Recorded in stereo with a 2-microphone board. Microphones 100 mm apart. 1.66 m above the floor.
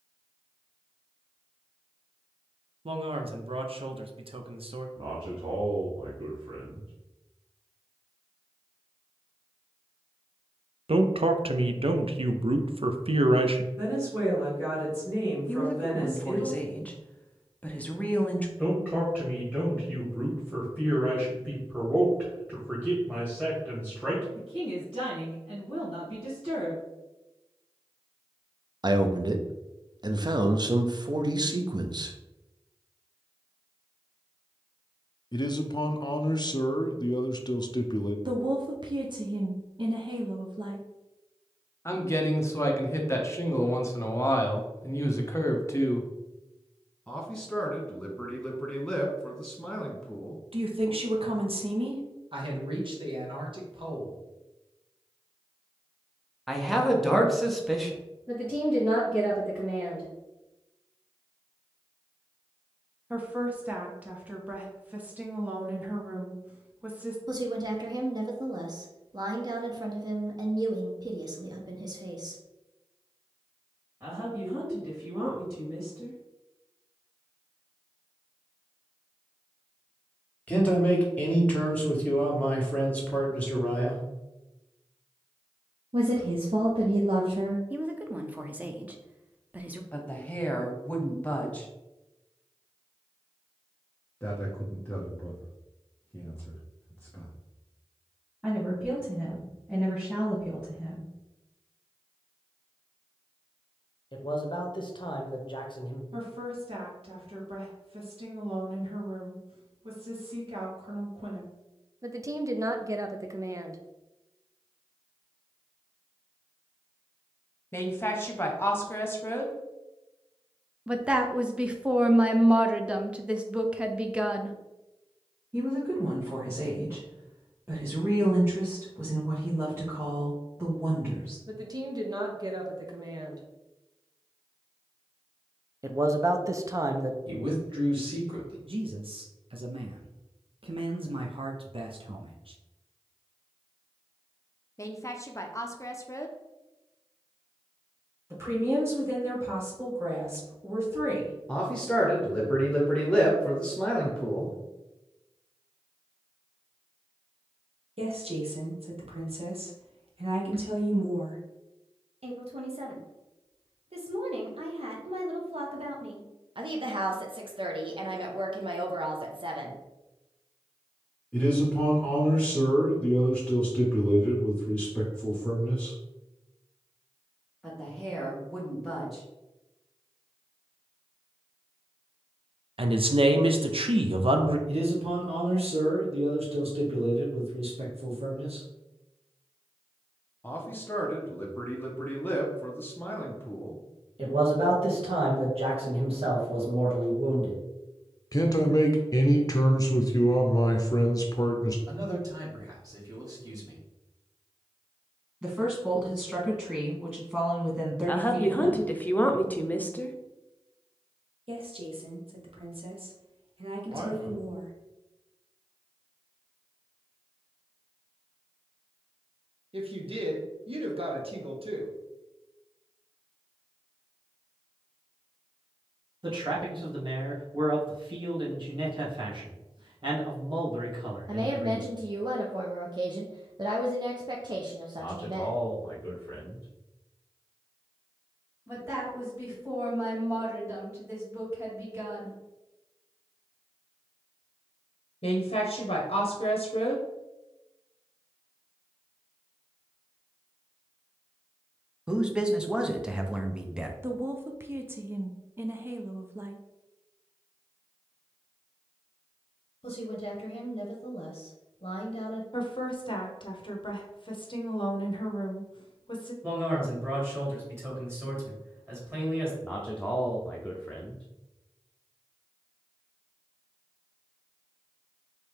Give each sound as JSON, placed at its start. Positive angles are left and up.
{"t": 2.9, "sound": "a man speaking", "side_deg": -65, "distance_m": 0.6}
{"t": 5.0, "sound": "a man speaking", "side_deg": -55, "distance_m": 1.0}
{"t": 10.9, "sound": "a man speaking", "side_deg": -65, "distance_m": 0.5}
{"t": 13.8, "sound": "a woman speaking", "side_deg": -30, "distance_m": 2.0}
{"t": 15.5, "sound": "a woman speaking", "side_deg": 15, "distance_m": 0.7}
{"t": 18.6, "sound": "a man speaking", "side_deg": -15, "distance_m": 1.6}
{"t": 24.4, "sound": "a woman speaking", "side_deg": -90, "distance_m": 2.5}
{"t": 28.8, "sound": "a man speaking", "side_deg": -45, "distance_m": 0.6}
{"t": 35.3, "sound": "a man speaking", "side_deg": 45, "distance_m": 0.5}
{"t": 38.2, "sound": "a woman speaking", "side_deg": -50, "distance_m": 0.6}
{"t": 41.9, "sound": "a man speaking", "side_deg": 30, "distance_m": 0.8}
{"t": 47.1, "sound": "a man speaking", "side_deg": 5, "distance_m": 1.3}
{"t": 50.5, "sound": "a woman speaking", "side_deg": -70, "distance_m": 0.9}
{"t": 52.3, "sound": "a man speaking", "side_deg": -55, "distance_m": 1.2}
{"t": 56.5, "sound": "a man speaking", "side_deg": 0, "distance_m": 0.9}
{"t": 58.3, "sound": "a woman speaking", "side_deg": -20, "distance_m": 1.4}
{"t": 63.1, "sound": "a woman speaking", "side_deg": -15, "distance_m": 1.0}
{"t": 67.3, "sound": "a woman speaking", "side_deg": -40, "distance_m": 0.9}
{"t": 74.0, "sound": "a woman speaking", "side_deg": -20, "distance_m": 2.0}
{"t": 80.5, "sound": "a man speaking", "side_deg": 15, "distance_m": 1.4}
{"t": 85.9, "sound": "a woman speaking", "side_deg": -65, "distance_m": 0.7}
{"t": 87.7, "sound": "a woman speaking", "side_deg": -15, "distance_m": 0.7}
{"t": 89.9, "sound": "a woman speaking", "side_deg": 15, "distance_m": 0.9}
{"t": 94.2, "sound": "a man speaking", "side_deg": 15, "distance_m": 0.8}
{"t": 98.4, "sound": "a woman speaking", "side_deg": -10, "distance_m": 1.8}
{"t": 104.1, "sound": "a man speaking", "side_deg": 50, "distance_m": 0.8}
{"t": 106.1, "sound": "a woman speaking", "side_deg": -70, "distance_m": 1.7}
{"t": 112.0, "sound": "a woman speaking", "side_deg": -30, "distance_m": 0.5}
{"t": 117.7, "sound": "a woman speaking", "side_deg": 20, "distance_m": 0.9}
{"t": 120.9, "sound": "a woman speaking", "side_deg": -10, "distance_m": 0.6}
{"t": 125.5, "sound": "a woman speaking", "side_deg": -25, "distance_m": 1.2}
{"t": 131.5, "sound": "a woman speaking", "side_deg": -40, "distance_m": 0.9}
{"t": 135.8, "sound": "a man speaking", "side_deg": -30, "distance_m": 0.5}
{"t": 137.3, "sound": "a man speaking", "side_deg": -55, "distance_m": 2.0}
{"t": 138.7, "sound": "a man speaking", "side_deg": -60, "distance_m": 0.5}
{"t": 144.8, "sound": "a woman speaking", "side_deg": 30, "distance_m": 0.6}
{"t": 148.3, "sound": "a woman speaking", "side_deg": -25, "distance_m": 1.7}
{"t": 151.5, "sound": "a man speaking", "side_deg": 10, "distance_m": 0.7}
{"t": 158.0, "sound": "a woman speaking", "side_deg": -75, "distance_m": 1.3}
{"t": 162.2, "sound": "a woman speaking", "side_deg": -80, "distance_m": 1.1}
{"t": 166.6, "sound": "a woman speaking", "side_deg": -55, "distance_m": 0.9}
{"t": 171.3, "sound": "a man speaking", "side_deg": 5, "distance_m": 1.5}
{"t": 177.6, "sound": "a woman speaking", "side_deg": 0, "distance_m": 1.0}
{"t": 182.8, "sound": "a man speaking", "side_deg": -65, "distance_m": 0.6}
{"t": 184.7, "sound": "a man speaking", "side_deg": -80, "distance_m": 1.3}
{"t": 190.4, "sound": "a man speaking", "side_deg": 20, "distance_m": 0.8}
{"t": 194.2, "sound": "a man speaking", "side_deg": -70, "distance_m": 1.9}
{"t": 198.3, "sound": "a man speaking", "side_deg": 35, "distance_m": 0.5}
{"t": 201.9, "sound": "a man speaking", "side_deg": -35, "distance_m": 1.6}
{"t": 205.4, "sound": "a woman speaking", "side_deg": -10, "distance_m": 1.9}
{"t": 208.1, "sound": "a woman speaking", "side_deg": 15, "distance_m": 0.6}
{"t": 211.5, "sound": "a woman speaking", "side_deg": -65, "distance_m": 1.1}
{"t": 213.9, "sound": "a man speaking", "side_deg": -45, "distance_m": 0.9}
{"t": 219.7, "sound": "a woman speaking", "side_deg": -65, "distance_m": 1.0}
{"t": 226.2, "sound": "a man speaking", "side_deg": -50, "distance_m": 1.4}
{"t": 231.3, "sound": "a woman speaking", "side_deg": -45, "distance_m": 0.6}
{"t": 235.0, "sound": "a man speaking", "side_deg": 25, "distance_m": 1.4}
{"t": 238.7, "sound": "a woman speaking", "side_deg": -25, "distance_m": 2.0}
{"t": 245.2, "sound": "a woman speaking", "side_deg": 65, "distance_m": 0.8}
{"t": 252.1, "sound": "a man speaking", "side_deg": -10, "distance_m": 0.7}
{"t": 254.0, "sound": "a woman speaking", "side_deg": -25, "distance_m": 0.5}
{"t": 259.8, "sound": "a woman speaking", "side_deg": 60, "distance_m": 0.9}
{"t": 262.5, "sound": "a woman speaking", "side_deg": 55, "distance_m": 0.9}
{"t": 266.4, "sound": "a man speaking", "side_deg": -25, "distance_m": 2.0}
{"t": 269.6, "sound": "a man speaking", "side_deg": 10, "distance_m": 0.5}